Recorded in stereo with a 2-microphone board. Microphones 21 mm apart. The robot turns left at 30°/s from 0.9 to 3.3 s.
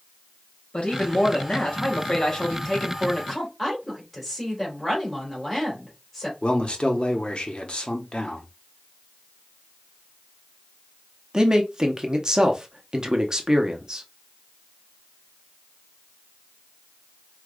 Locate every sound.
0.7 s a man speaking: 70° left, 3 m; by 3.5 s straight ahead, 3 m
3.6 s a woman speaking: 10° left (ahead or behind), 2.5 m
6.4 s a man speaking: 45° left (ahead or behind), 1.0 m
11.3 s a man speaking: 35° right (ahead or behind), 0.7 m